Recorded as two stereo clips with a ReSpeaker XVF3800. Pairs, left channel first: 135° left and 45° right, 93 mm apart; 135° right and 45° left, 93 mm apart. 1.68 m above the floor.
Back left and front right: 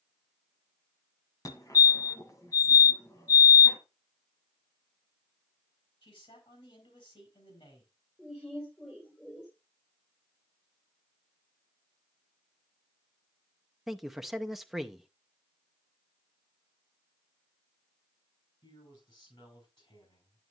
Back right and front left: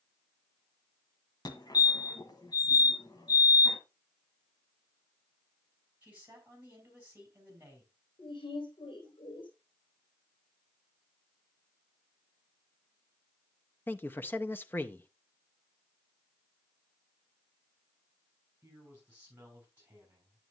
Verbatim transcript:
She sat on the end of a seat in the nave. Yes, please, please. Thank you for setting us free. Here was the smell of tanning.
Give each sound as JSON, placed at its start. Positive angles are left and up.
{"t": 1.4, "sound": "a fire alarm", "azimuth_deg": -175, "distance_m": 1.6}
{"t": 6.0, "sound": "a man speaking", "azimuth_deg": 115, "distance_m": 5.0}
{"t": 8.2, "sound": "a woman speaking", "azimuth_deg": -145, "distance_m": 2.5}
{"t": 13.9, "sound": "a man speaking", "azimuth_deg": -130, "distance_m": 0.5}
{"t": 18.6, "sound": "a man speaking", "azimuth_deg": 115, "distance_m": 5.0}